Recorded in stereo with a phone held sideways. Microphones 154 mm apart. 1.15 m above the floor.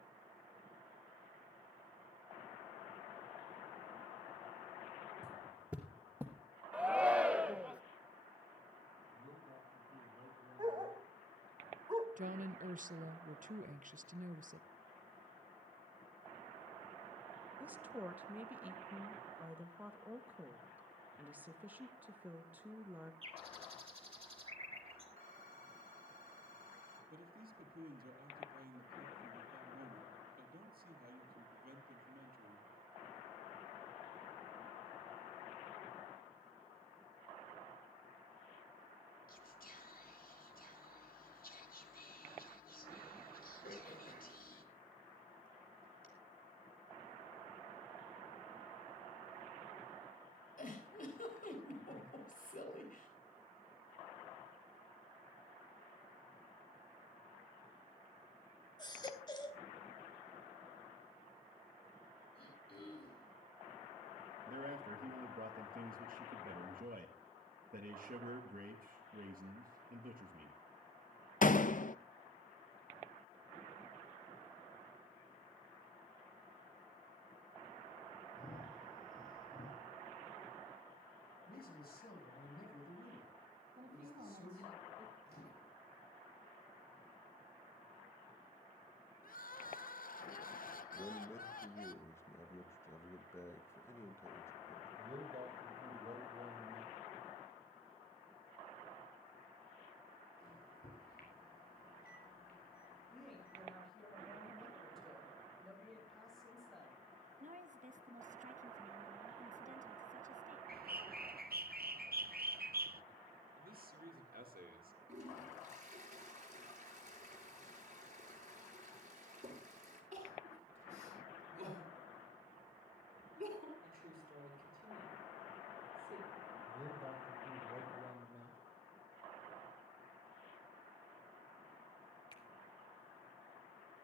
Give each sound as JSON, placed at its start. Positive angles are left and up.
{"t": 5.2, "sound": "footsteps", "side_deg": -5, "distance_m": 3.0}
{"t": 6.7, "sound": "a shout", "side_deg": -10, "distance_m": 0.7}
{"t": 9.1, "sound": "a man speaking", "side_deg": 5, "distance_m": 8.5}
{"t": 10.6, "sound": "a dog barking", "side_deg": -30, "distance_m": 1.3}
{"t": 12.2, "sound": "a woman speaking", "side_deg": -60, "distance_m": 0.7}
{"t": 17.6, "sound": "a woman speaking", "side_deg": -10, "distance_m": 1.1}
{"t": 23.2, "sound": "a bird", "side_deg": -40, "distance_m": 4.0}
{"t": 25.2, "sound": "a phone ringing", "side_deg": 65, "distance_m": 5.5}
{"t": 27.1, "sound": "a man speaking", "side_deg": -75, "distance_m": 1.9}
{"t": 39.3, "sound": "whispering", "side_deg": 70, "distance_m": 2.5}
{"t": 43.6, "sound": "throat clearing", "side_deg": 65, "distance_m": 4.0}
{"t": 50.6, "sound": "a giggle", "side_deg": 60, "distance_m": 4.0}
{"t": 58.8, "sound": "a baby crying", "side_deg": 30, "distance_m": 1.9}
{"t": 62.4, "sound": "throat clearing", "side_deg": 35, "distance_m": 7.5}
{"t": 64.5, "sound": "a man speaking", "side_deg": -70, "distance_m": 1.3}
{"t": 71.4, "sound": "a door slam", "side_deg": 60, "distance_m": 0.6}
{"t": 78.4, "sound": "a crack", "side_deg": 65, "distance_m": 9.0}
{"t": 81.5, "sound": "a man speaking", "side_deg": 80, "distance_m": 6.5}
{"t": 83.8, "sound": "a woman speaking", "side_deg": -50, "distance_m": 3.5}
{"t": 85.3, "sound": "a microwave", "side_deg": 85, "distance_m": 3.5}
{"t": 89.2, "sound": "crying", "side_deg": 65, "distance_m": 0.7}
{"t": 90.9, "sound": "a man speaking", "side_deg": 15, "distance_m": 0.9}
{"t": 95.0, "sound": "a man speaking", "side_deg": -45, "distance_m": 4.5}
{"t": 100.4, "sound": "a microwave", "side_deg": 85, "distance_m": 7.0}
{"t": 103.1, "sound": "a woman speaking", "side_deg": 0, "distance_m": 7.5}
{"t": 107.4, "sound": "a woman speaking", "side_deg": -55, "distance_m": 1.2}
{"t": 110.7, "sound": "a bird", "side_deg": -85, "distance_m": 0.5}
{"t": 113.6, "sound": "a man speaking", "side_deg": -75, "distance_m": 2.0}
{"t": 115.1, "sound": "a toilet flushing", "side_deg": -50, "distance_m": 7.0}
{"t": 120.1, "sound": "crying", "side_deg": -50, "distance_m": 9.5}
{"t": 123.8, "sound": "a woman speaking", "side_deg": -65, "distance_m": 4.0}
{"t": 126.7, "sound": "a man speaking", "side_deg": -15, "distance_m": 2.5}
{"t": 132.3, "sound": "a finger snap", "side_deg": 30, "distance_m": 2.5}